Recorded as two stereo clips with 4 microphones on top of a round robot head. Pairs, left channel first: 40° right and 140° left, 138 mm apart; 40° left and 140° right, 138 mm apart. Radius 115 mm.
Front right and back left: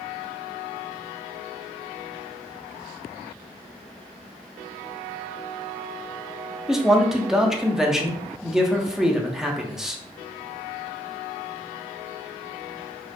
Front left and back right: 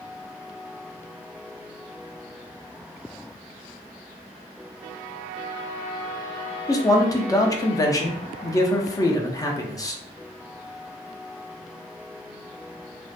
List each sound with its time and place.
6.7 s a man speaking: 60° left, 0.6 m